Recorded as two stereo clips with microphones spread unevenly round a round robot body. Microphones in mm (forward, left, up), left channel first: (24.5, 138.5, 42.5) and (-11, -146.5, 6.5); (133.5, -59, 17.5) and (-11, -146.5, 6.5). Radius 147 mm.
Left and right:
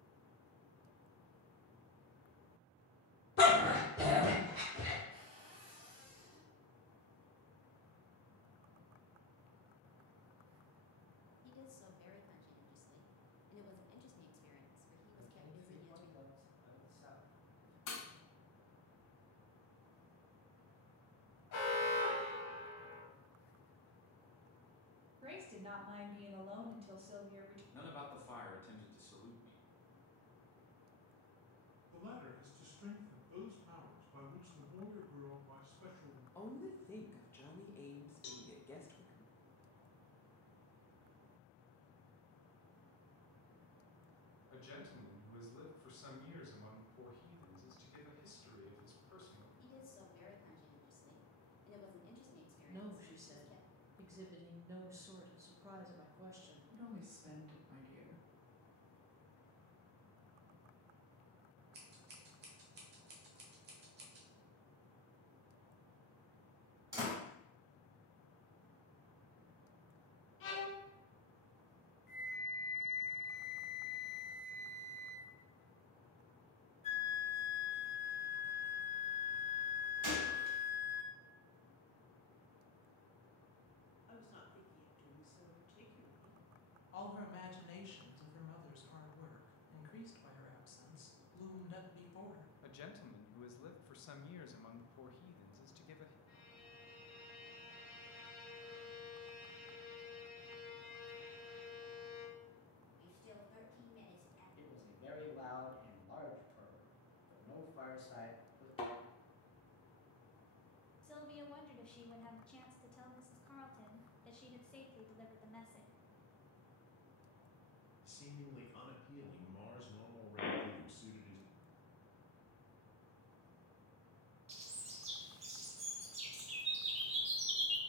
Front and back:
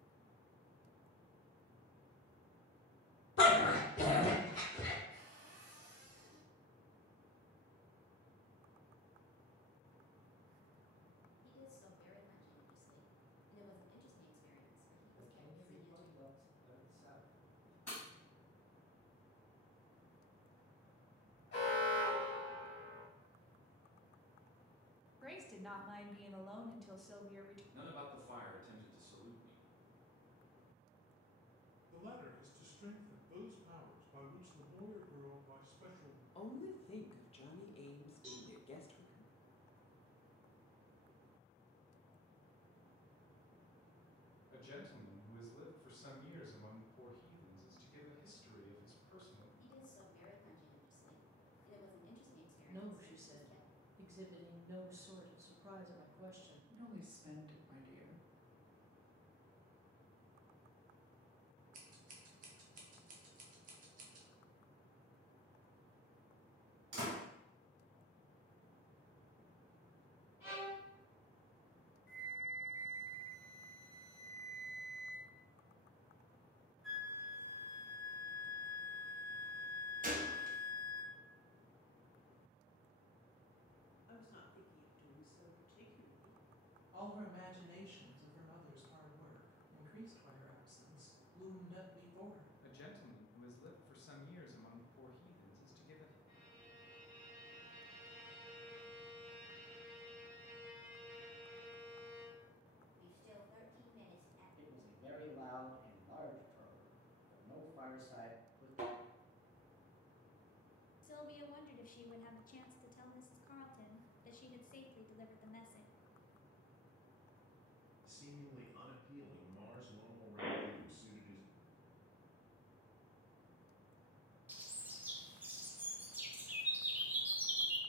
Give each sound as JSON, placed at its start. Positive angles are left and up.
{"t": 3.4, "sound": "a dog barking", "azimuth_deg": 30, "distance_m": 1.0}
{"t": 5.1, "sound": "a cupboard door", "azimuth_deg": -165, "distance_m": 0.8}
{"t": 11.4, "sound": "a woman speaking", "azimuth_deg": 50, "distance_m": 0.7}
{"t": 15.2, "sound": "a man speaking", "azimuth_deg": 80, "distance_m": 2.0}
{"t": 17.9, "sound": "breaking glass", "azimuth_deg": 115, "distance_m": 2.0}
{"t": 21.5, "sound": "an alarm", "azimuth_deg": 50, "distance_m": 1.4}
{"t": 25.2, "sound": "a woman speaking", "azimuth_deg": -65, "distance_m": 0.9}
{"t": 27.7, "sound": "a man speaking", "azimuth_deg": 170, "distance_m": 1.3}
{"t": 31.9, "sound": "a man speaking", "azimuth_deg": -120, "distance_m": 1.1}
{"t": 36.4, "sound": "a woman speaking", "azimuth_deg": -5, "distance_m": 0.7}
{"t": 38.2, "sound": "a cowbell", "azimuth_deg": 140, "distance_m": 0.6}
{"t": 44.5, "sound": "a man speaking", "azimuth_deg": 45, "distance_m": 1.4}
{"t": 49.6, "sound": "a woman speaking", "azimuth_deg": 25, "distance_m": 1.1}
{"t": 52.7, "sound": "a woman speaking", "azimuth_deg": -130, "distance_m": 0.7}
{"t": 56.7, "sound": "a woman speaking", "azimuth_deg": -85, "distance_m": 2.0}
{"t": 61.7, "sound": "scissors", "azimuth_deg": -150, "distance_m": 0.7}
{"t": 66.9, "sound": "a door slam", "azimuth_deg": -175, "distance_m": 1.6}
{"t": 70.4, "sound": "a violin", "azimuth_deg": 130, "distance_m": 0.8}
{"t": 72.1, "sound": "a flute", "azimuth_deg": 25, "distance_m": 0.9}
{"t": 76.8, "sound": "a flute", "azimuth_deg": 130, "distance_m": 0.5}
{"t": 80.0, "sound": "a gunshot", "azimuth_deg": -110, "distance_m": 0.8}
{"t": 84.1, "sound": "a woman speaking", "azimuth_deg": 15, "distance_m": 1.0}
{"t": 86.9, "sound": "a woman speaking", "azimuth_deg": 140, "distance_m": 0.9}
{"t": 92.6, "sound": "a man speaking", "azimuth_deg": 55, "distance_m": 0.6}
{"t": 96.3, "sound": "a violin", "azimuth_deg": 160, "distance_m": 1.6}
{"t": 103.0, "sound": "a woman speaking", "azimuth_deg": 140, "distance_m": 1.8}
{"t": 104.6, "sound": "a man speaking", "azimuth_deg": 140, "distance_m": 1.4}
{"t": 108.8, "sound": "a thud", "azimuth_deg": 150, "distance_m": 0.7}
{"t": 111.0, "sound": "a woman speaking", "azimuth_deg": -10, "distance_m": 0.7}
{"t": 118.0, "sound": "a man speaking", "azimuth_deg": 155, "distance_m": 0.7}
{"t": 120.4, "sound": "a pop", "azimuth_deg": 145, "distance_m": 0.6}
{"t": 124.5, "sound": "a bird", "azimuth_deg": -85, "distance_m": 0.5}